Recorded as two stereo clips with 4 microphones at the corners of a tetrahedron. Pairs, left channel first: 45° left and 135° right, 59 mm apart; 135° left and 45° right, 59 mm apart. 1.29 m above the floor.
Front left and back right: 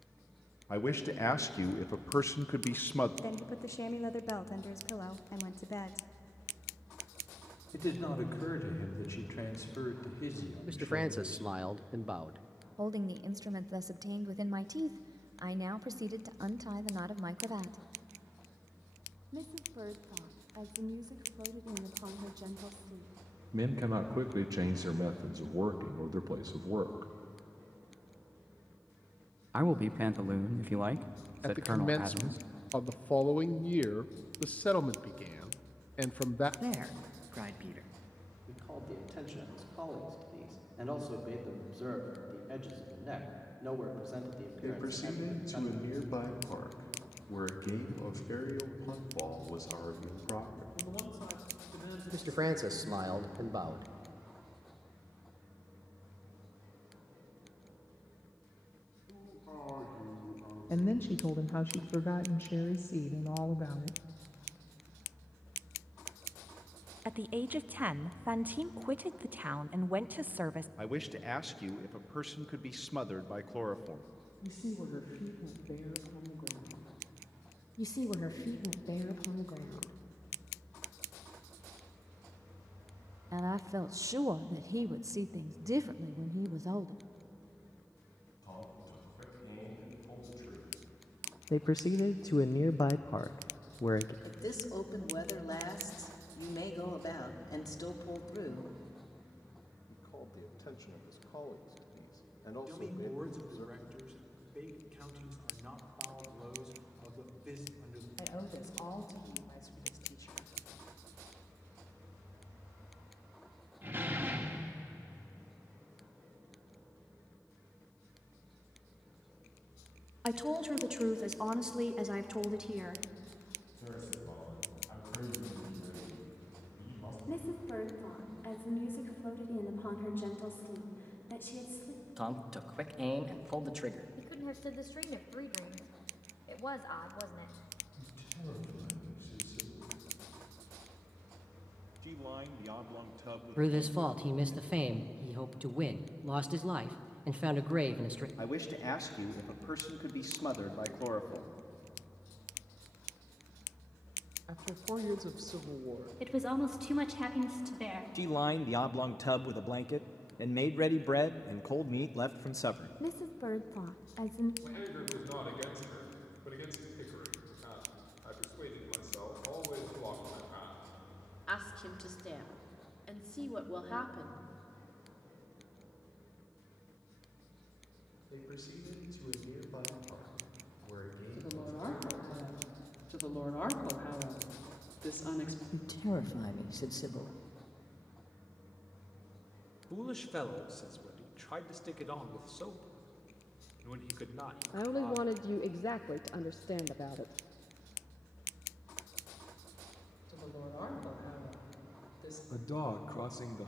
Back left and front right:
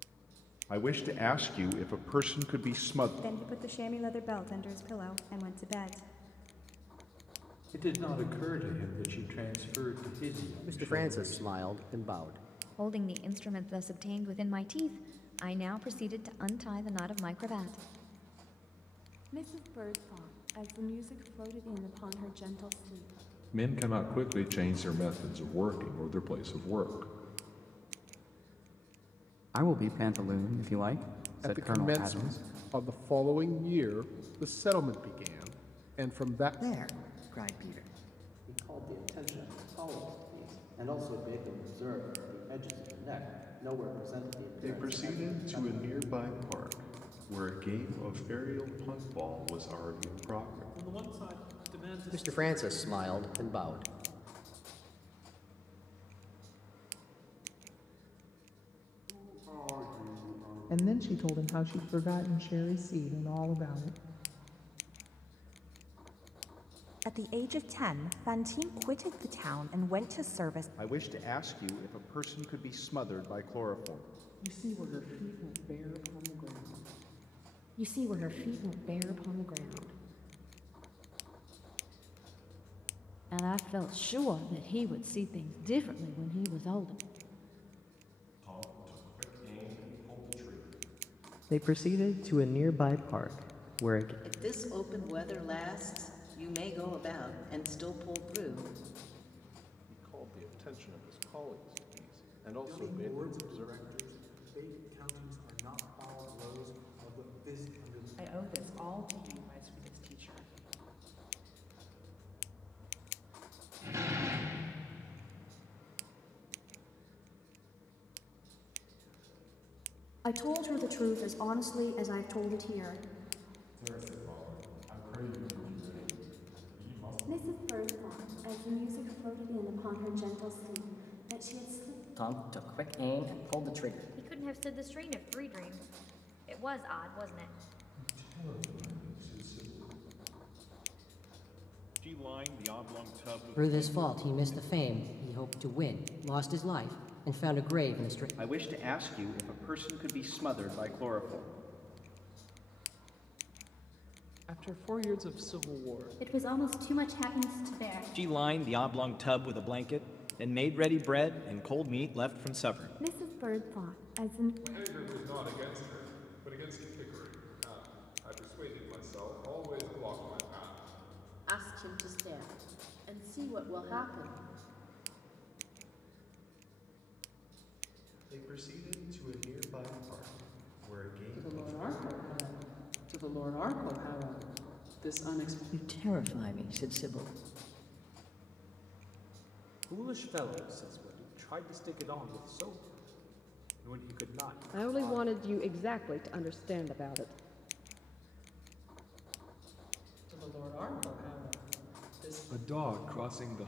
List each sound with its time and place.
0.7 s a man speaking: 90° left, 1.4 m; by 3.1 s 20° right, 1.1 m
3.2 s a woman speaking: 85° left, 0.7 m
7.7 s a man speaking: 85° left, 2.5 m
10.7 s a man speaking: 65° right, 0.6 m
12.8 s a woman speaking: 120° right, 0.7 m
19.3 s a woman speaking: 125° right, 1.2 m
23.5 s a man speaking: 135° right, 1.0 m
29.5 s a man speaking: 75° right, 0.9 m
31.4 s a man speaking: 15° right, 0.7 m
36.6 s a man speaking: 155° left, 1.3 m
38.5 s a man speaking: 55° right, 3.5 m
44.6 s a man speaking: 25° left, 2.5 m
50.8 s a man speaking: 40° left, 2.5 m
52.1 s a man speaking: 130° right, 1.5 m
59.1 s a man speaking: 15° left, 3 m
60.7 s a woman speaking: 100° left, 0.7 m
67.0 s a woman speaking: 75° right, 0.6 m
70.8 s a man speaking: 140° left, 1.1 m
74.4 s a woman speaking: 60° left, 1.8 m
77.8 s a woman speaking: 20° left, 1.3 m
83.3 s a woman speaking: 155° right, 0.8 m
88.4 s a man speaking: 50° left, 8.5 m
91.5 s a man speaking: 65° left, 0.6 m
94.2 s a woman speaking: 60° left, 2.5 m
99.9 s a man speaking: 30° left, 1.9 m
102.7 s a man speaking: 55° right, 3.5 m
108.2 s a woman speaking: 20° left, 2.5 m
113.8 s a door slam: 75° right, 1.9 m
120.2 s a woman speaking: 145° left, 2 m
123.8 s a man speaking: straight ahead, 9.5 m
127.3 s a woman speaking: 10° right, 4 m
132.2 s a man speaking: 140° left, 1.7 m
134.2 s a woman speaking: 45° left, 1.8 m
138.0 s a man speaking: 10° right, 7 m
142.0 s a man speaking: 110° right, 1.2 m
143.6 s a man speaking: 155° left, 0.9 m
148.4 s a man speaking: 20° left, 1.9 m
154.5 s a woman speaking: 125° right, 1.0 m
156.2 s a woman speaking: 145° left, 2.5 m
158.2 s a man speaking: 55° left, 0.9 m
163.0 s a woman speaking: 15° left, 1.0 m
164.6 s a man speaking: 5° right, 5.5 m
171.5 s a woman speaking: 35° right, 2 m
178.3 s a man speaking: 35° left, 5.5 m
181.3 s a woman speaking: 85° left, 3.5 m
183.1 s a woman speaking: 105° left, 3 m
185.7 s a man speaking: 60° left, 1.4 m
189.9 s a man speaking: 40° right, 2.0 m
194.7 s a woman speaking: 60° left, 0.5 m
200.3 s a woman speaking: 40° left, 5 m
202.5 s a man speaking: 30° left, 1.2 m